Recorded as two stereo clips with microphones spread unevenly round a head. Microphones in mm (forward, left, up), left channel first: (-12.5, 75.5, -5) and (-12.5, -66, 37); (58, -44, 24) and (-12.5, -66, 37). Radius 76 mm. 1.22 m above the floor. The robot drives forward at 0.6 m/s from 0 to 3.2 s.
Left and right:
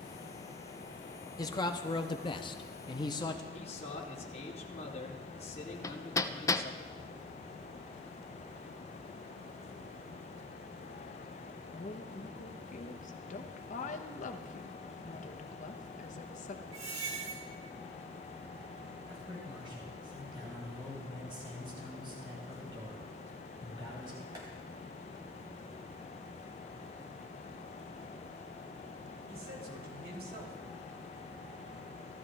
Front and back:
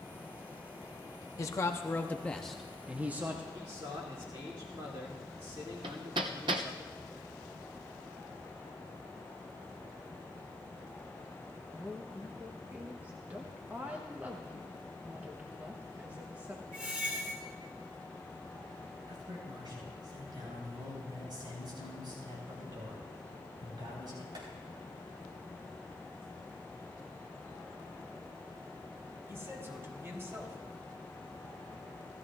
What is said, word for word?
His crops were of the best, and he saw he saw his aged mother sitting under the honeysuckle. Oh, Felix, don't I love you, muttered Fluff as it supper. Cuthbert Marshall sat down on the old red sandstone step of the door and bowed his head. He said so to himself.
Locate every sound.
1.4 s a man speaking: 40° left, 1.0 m; by 3.4 s 125° left, 0.9 m
3.5 s a man speaking: 135° left, 2.5 m
5.8 s hammering: 155° left, 0.6 m
11.7 s a woman speaking: 120° left, 1.1 m
16.7 s a squeak: 90° right, 3.5 m
19.1 s a man speaking: 150° right, 5 m
24.4 s tapping: 155° right, 4.5 m
29.3 s a man speaking: 105° right, 4 m